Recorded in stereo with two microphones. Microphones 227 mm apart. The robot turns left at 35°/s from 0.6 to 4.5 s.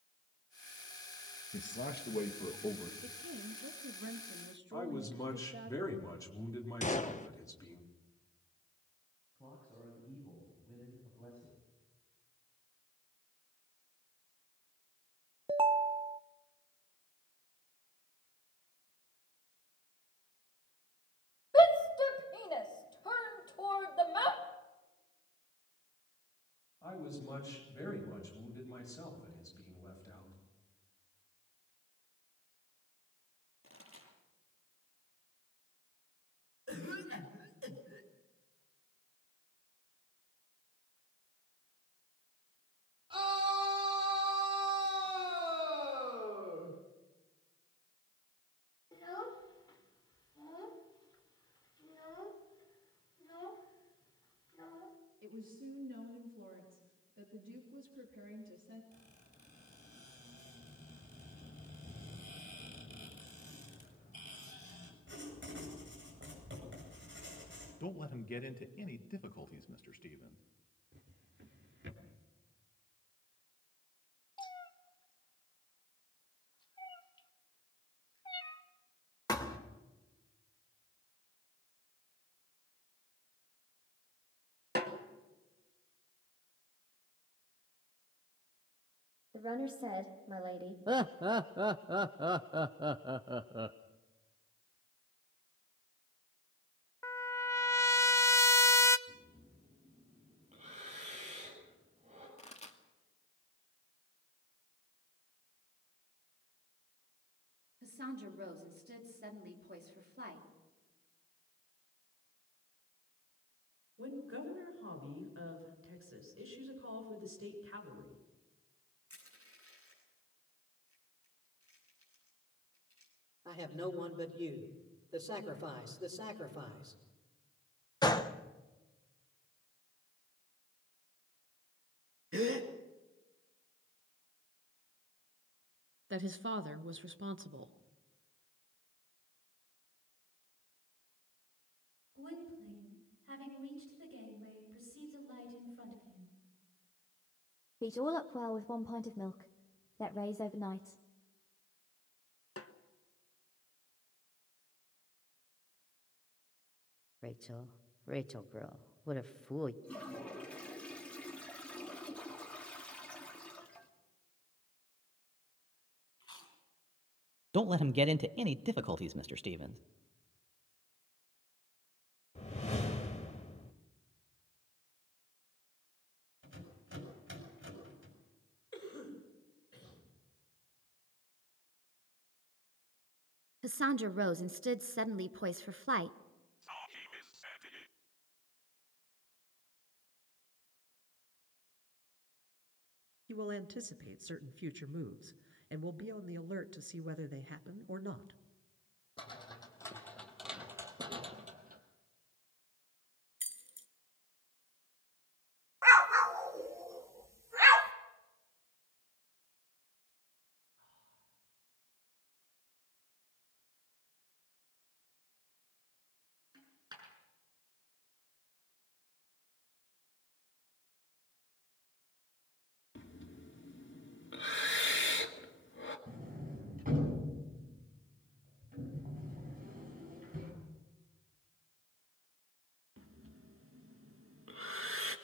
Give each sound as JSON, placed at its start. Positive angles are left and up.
{"t": 1.5, "sound": "a man speaking", "azimuth_deg": 60, "distance_m": 1.8}
{"t": 3.0, "sound": "a woman speaking", "azimuth_deg": -75, "distance_m": 1.8}
{"t": 4.7, "sound": "a man speaking", "side_deg": 15, "distance_m": 4.0}
{"t": 6.8, "sound": "a gunshot", "side_deg": 35, "distance_m": 1.1}
{"t": 9.3, "sound": "a man speaking", "side_deg": 5, "distance_m": 8.5}
{"t": 15.5, "sound": "a ringtone", "side_deg": -25, "distance_m": 0.6}
{"t": 21.5, "sound": "a shout", "side_deg": 20, "distance_m": 2.0}
{"t": 26.8, "sound": "a man speaking", "side_deg": 15, "distance_m": 10.0}
{"t": 33.6, "sound": "a pop", "side_deg": -70, "distance_m": 7.0}
{"t": 36.7, "sound": "a cough", "side_deg": -75, "distance_m": 6.0}
{"t": 43.1, "sound": "a scream", "side_deg": -25, "distance_m": 5.5}
{"t": 48.9, "sound": "a child speaking", "side_deg": 15, "distance_m": 4.0}
{"t": 55.2, "sound": "a woman speaking", "side_deg": -60, "distance_m": 3.5}
{"t": 58.9, "sound": "a squeak", "side_deg": 35, "distance_m": 7.0}
{"t": 65.1, "sound": "writing", "side_deg": -55, "distance_m": 9.0}
{"t": 67.8, "sound": "a man speaking", "side_deg": 40, "distance_m": 1.8}
{"t": 70.9, "sound": "a drawer", "side_deg": -55, "distance_m": 2.5}
{"t": 74.4, "sound": "a cat meowing", "side_deg": 20, "distance_m": 1.0}
{"t": 79.3, "sound": "a thud", "side_deg": 15, "distance_m": 2.5}
{"t": 84.8, "sound": "a snare drum", "side_deg": -45, "distance_m": 2.0}
{"t": 89.3, "sound": "a woman speaking", "side_deg": -20, "distance_m": 3.0}
{"t": 90.9, "sound": "laughter", "side_deg": -20, "distance_m": 0.6}
{"t": 97.0, "sound": "a trumpet", "side_deg": 10, "distance_m": 0.7}
{"t": 99.1, "sound": "breathing", "side_deg": -30, "distance_m": 8.5}
{"t": 102.4, "sound": "a pop", "side_deg": 30, "distance_m": 2.5}
{"t": 107.8, "sound": "a woman speaking", "side_deg": -45, "distance_m": 3.5}
{"t": 114.0, "sound": "a woman speaking", "side_deg": -70, "distance_m": 7.0}
{"t": 119.1, "sound": "crushing", "side_deg": -85, "distance_m": 9.5}
{"t": 123.5, "sound": "a man speaking", "side_deg": -15, "distance_m": 4.0}
{"t": 128.0, "sound": "a gunshot", "side_deg": 15, "distance_m": 1.3}
{"t": 132.3, "sound": "a gasp", "side_deg": -65, "distance_m": 2.5}
{"t": 136.1, "sound": "a woman speaking", "side_deg": -60, "distance_m": 1.2}
{"t": 142.2, "sound": "a woman speaking", "side_deg": -70, "distance_m": 10.0}
{"t": 147.8, "sound": "a woman speaking", "side_deg": 15, "distance_m": 0.8}
{"t": 152.6, "sound": "a snare drum", "side_deg": 75, "distance_m": 1.3}
{"t": 157.2, "sound": "a woman speaking", "side_deg": 5, "distance_m": 1.0}
{"t": 159.8, "sound": "a toilet flushing", "side_deg": 5, "distance_m": 2.5}
{"t": 166.2, "sound": "chewing", "side_deg": 20, "distance_m": 5.5}
{"t": 167.5, "sound": "a man speaking", "side_deg": -30, "distance_m": 0.7}
{"t": 172.3, "sound": "a whoosh", "side_deg": 30, "distance_m": 1.3}
{"t": 176.4, "sound": "a rattle", "side_deg": -65, "distance_m": 6.0}
{"t": 178.7, "sound": "a cough", "side_deg": 20, "distance_m": 9.0}
{"t": 183.6, "sound": "a woman speaking", "side_deg": -60, "distance_m": 0.7}
{"t": 186.6, "sound": "whispering", "side_deg": 0, "distance_m": 0.5}
{"t": 193.3, "sound": "a man speaking", "side_deg": -55, "distance_m": 1.0}
{"t": 199.2, "sound": "footsteps", "side_deg": 25, "distance_m": 3.0}
{"t": 203.4, "sound": "keys jangling", "side_deg": -60, "distance_m": 1.1}
{"t": 205.8, "sound": "an explosion", "side_deg": -10, "distance_m": 0.9}
{"t": 210.8, "sound": "whispering", "side_deg": -55, "distance_m": 8.5}
{"t": 216.5, "sound": "a dropped coin", "side_deg": -20, "distance_m": 7.0}
{"t": 222.9, "sound": "breathing", "side_deg": 55, "distance_m": 1.8}
{"t": 226.1, "sound": "a sliding door", "side_deg": -35, "distance_m": 7.5}
{"t": 233.0, "sound": "breathing", "side_deg": -70, "distance_m": 1.8}